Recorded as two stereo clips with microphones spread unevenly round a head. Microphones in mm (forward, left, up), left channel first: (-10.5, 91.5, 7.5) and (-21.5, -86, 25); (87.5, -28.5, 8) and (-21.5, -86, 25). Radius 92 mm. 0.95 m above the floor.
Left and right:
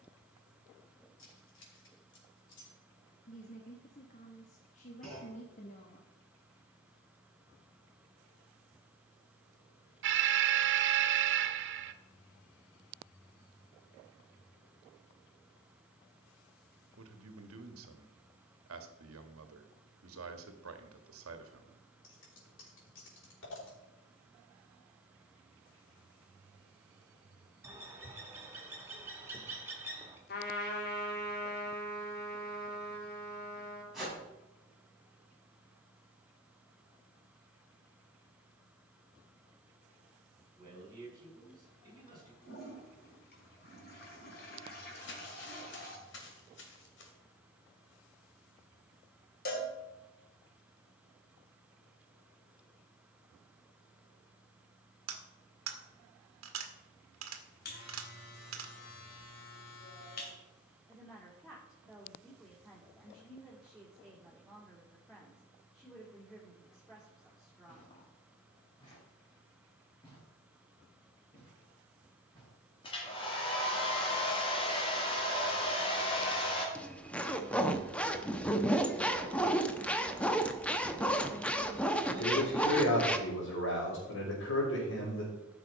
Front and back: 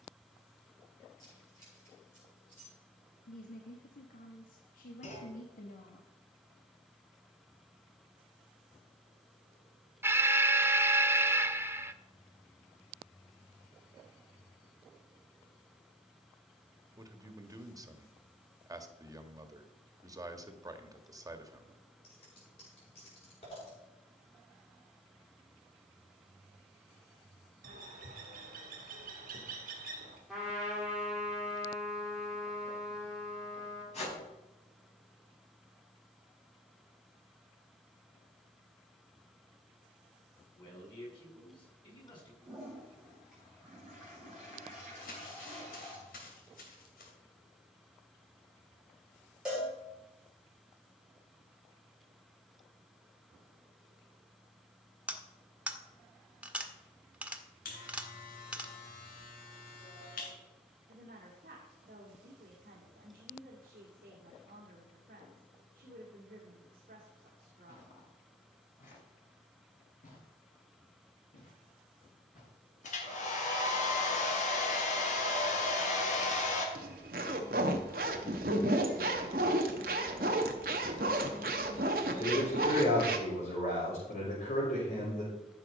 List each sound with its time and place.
1.2 s keys jangling: 100° left, 5 m; by 2.8 s 110° left, 5.5 m
3.3 s a woman speaking: 35° left, 1.2 m
5.0 s a clunk: straight ahead, 3.5 m
10.0 s an alarm: 75° right, 0.8 m
17.0 s a man speaking: 90° right, 1.5 m
22.0 s scissors: 85° left, 4.5 m
27.6 s a bird: 170° right, 2 m
30.3 s a trumpet: 120° left, 2 m
33.9 s a whoosh: 5° right, 7 m
40.6 s a man speaking: 25° right, 7 m
42.4 s a toilet flushing: 120° left, 5 m
45.0 s crumpling: 55° left, 2.5 m
49.5 s a cowbell: 120° left, 2.5 m
55.1 s cutlery clinking: 70° right, 1.6 m
57.6 s a buzzer: 45° left, 2.5 m
60.9 s a woman speaking: 175° left, 2.5 m
67.7 s footsteps: 25° left, 5.5 m; by 72.5 s 5° left, 8 m
72.8 s a hair dryer: 25° left, 2.5 m
76.8 s a zipper: 170° left, 0.9 m
82.2 s a man speaking: 70° left, 3.5 m